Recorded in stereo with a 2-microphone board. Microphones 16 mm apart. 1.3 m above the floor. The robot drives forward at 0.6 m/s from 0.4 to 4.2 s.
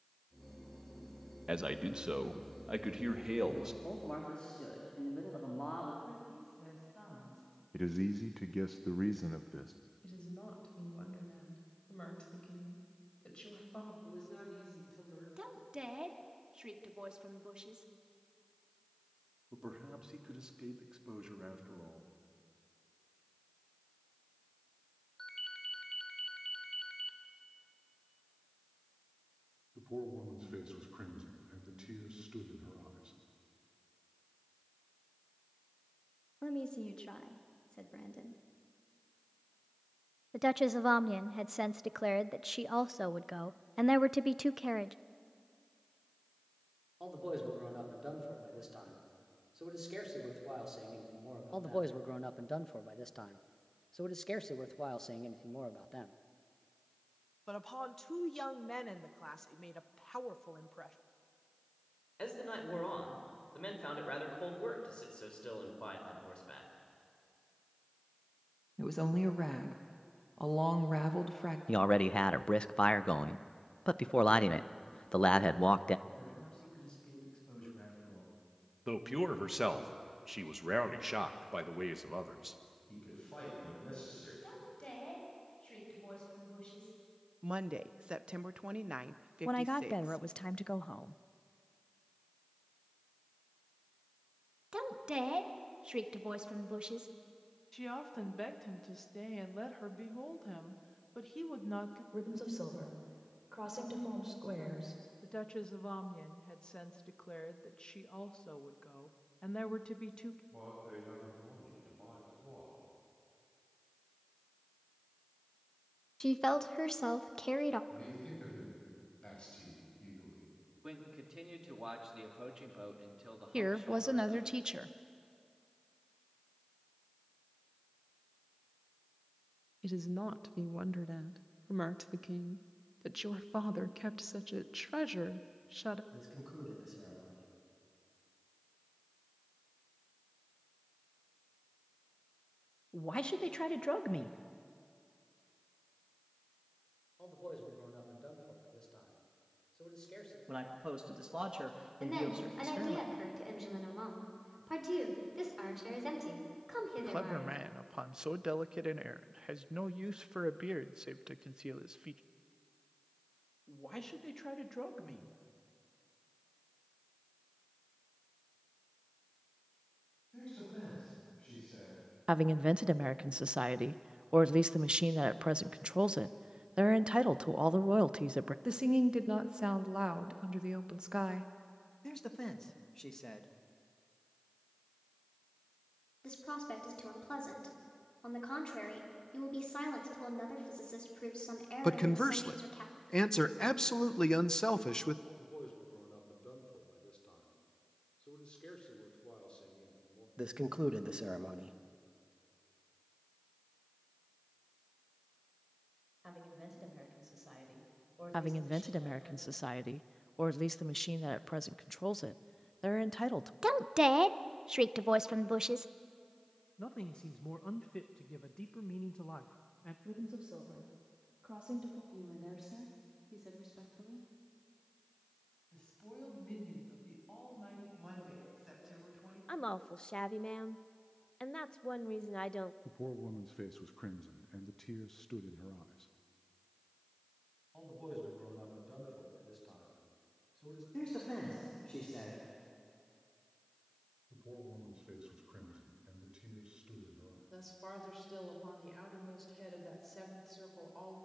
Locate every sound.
1.5 s a man speaking: 75° right (ahead or behind), 1.4 m; by 3.7 s 40° right (ahead or behind), 2 m
3.8 s a man speaking: 60° left (ahead or behind), 3 m
6.0 s a woman speaking: 15° left (ahead or behind), 7 m
7.7 s a man speaking: centre (ahead or behind), 0.8 m
10.0 s a woman speaking: 80° left, 5 m
14.0 s a woman speaking: 50° left (ahead or behind), 5 m
15.4 s a woman speaking: 65° right (ahead or behind), 2.5 m
19.5 s a man speaking: 55° right (ahead or behind), 2.5 m
25.2 s a ringtone: 30° left (ahead or behind), 1.8 m
29.8 s a man speaking: 60° right (ahead or behind), 3.5 m
36.4 s a woman speaking: 75° left (ahead or behind), 1.8 m
40.3 s a woman speaking: 15° right (ahead or behind), 0.5 m
47.0 s a man speaking: 30° right (ahead or behind), 4.5 m
51.5 s a man speaking: 20° left (ahead or behind), 0.7 m
57.5 s a woman speaking: 20° left (ahead or behind), 1.1 m
62.2 s a man speaking: 85° left, 4 m
68.8 s a woman speaking: 10° left (ahead or behind), 1.0 m
71.7 s a man speaking: 85° left, 0.7 m
76.1 s a man speaking: 75° left (ahead or behind), 6.5 m
78.9 s a man speaking: 10° right (ahead or behind), 1.5 m
82.9 s a man speaking: 70° left (ahead or behind), 8 m
84.4 s a woman speaking: 80° left, 7.5 m
87.4 s a woman speaking: 70° right (ahead or behind), 0.6 m
89.5 s a woman speaking: 65° left (ahead or behind), 0.6 m
94.7 s a woman speaking: 60° right (ahead or behind), 1.8 m
97.7 s a woman speaking: 20° left (ahead or behind), 1.8 m
102.1 s a woman speaking: 15° right (ahead or behind), 4.5 m
105.2 s a woman speaking: 55° left (ahead or behind), 1.4 m
110.5 s a man speaking: 15° right (ahead or behind), 7.5 m
116.2 s a woman speaking: 35° left (ahead or behind), 1.0 m
117.9 s a man speaking: 70° left (ahead or behind), 9 m
120.8 s a man speaking: 30° right (ahead or behind), 3.5 m
123.5 s a woman speaking: 40° right (ahead or behind), 0.9 m
129.8 s a woman speaking: 5° right (ahead or behind), 0.9 m
136.1 s a man speaking: 15° right (ahead or behind), 8 m
142.9 s a man speaking: 70° left (ahead or behind), 1.0 m
147.2 s a man speaking: 50° left (ahead or behind), 5 m
150.5 s a man speaking: 60° right (ahead or behind), 1.7 m
152.0 s a woman speaking: 15° right (ahead or behind), 5 m
157.0 s a man speaking: 50° right (ahead or behind), 0.8 m
163.7 s a man speaking: 30° left (ahead or behind), 1.9 m
170.3 s a man speaking: 75° left (ahead or behind), 10 m
172.3 s a woman speaking: 85° right, 0.7 m
178.7 s a woman speaking: 65° right (ahead or behind), 1.4 m
182.0 s a man speaking: 40° left (ahead or behind), 1.7 m
186.2 s a woman speaking: 80° left, 4 m
191.8 s a man speaking: 35° left (ahead or behind), 0.8 m
195.2 s a man speaking: 85° left, 4 m
200.4 s a man speaking: 75° right (ahead or behind), 1.4 m
206.2 s a woman speaking: 25° right (ahead or behind), 5 m
208.3 s a woman speaking: 20° left (ahead or behind), 0.5 m
213.6 s a woman speaking: 35° right (ahead or behind), 0.7 m
216.8 s a man speaking: 80° left, 1.0 m
220.1 s a woman speaking: 80° right, 2.5 m
222.1 s a woman speaking: 25° right (ahead or behind), 2.5 m
225.7 s a woman speaking: 90° left, 7.5 m
227.9 s a woman speaking: 10° right (ahead or behind), 9.5 m
229.5 s a woman speaking: 50° left (ahead or behind), 0.8 m
232.8 s a man speaking: 15° left (ahead or behind), 0.8 m
237.7 s a man speaking: 5° left (ahead or behind), 8.5 m
240.9 s a man speaking: 50° left (ahead or behind), 4 m
244.3 s a man speaking: 65° right (ahead or behind), 4 m
247.5 s a woman speaking: 5° left (ahead or behind), 5.5 m